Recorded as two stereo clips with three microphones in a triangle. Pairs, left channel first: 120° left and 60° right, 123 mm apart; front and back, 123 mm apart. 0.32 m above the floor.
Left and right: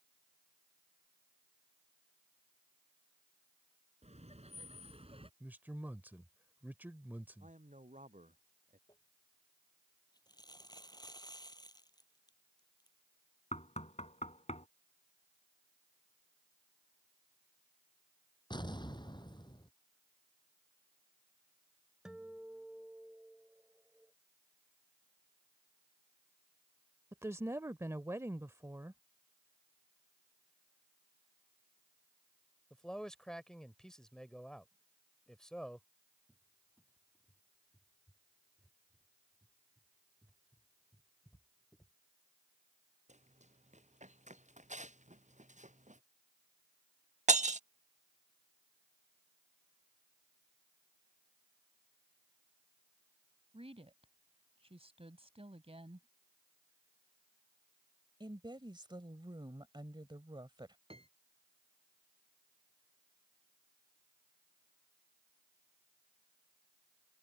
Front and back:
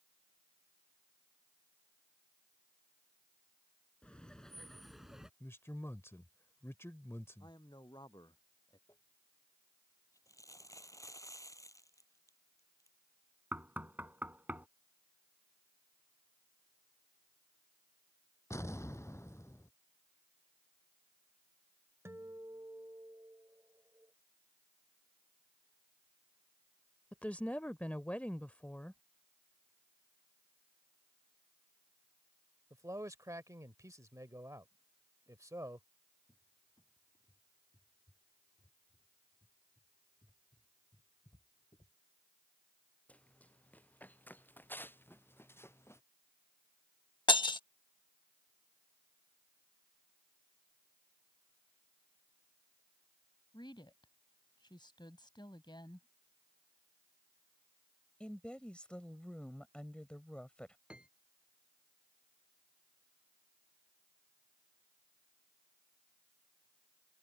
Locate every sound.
4.0 s laughter: 80° right; by 5.3 s 95° right
5.4 s a man speaking: 15° right
7.4 s a man speaking: 55° right
8.9 s crumpling: 65° left
13.5 s knocking: 105° left
18.5 s an explosion: 65° left
22.1 s a guitar: 135° right
27.1 s a woman speaking: 60° right
32.7 s a man speaking: 160° right
36.3 s a cupboard door: 45° left
43.1 s running footsteps: 80° right; by 46.0 s 70° right
47.3 s breaking glass: 50° right
53.5 s a woman speaking: 45° right
58.2 s a woman speaking: 80° right
60.9 s a piano: 100° right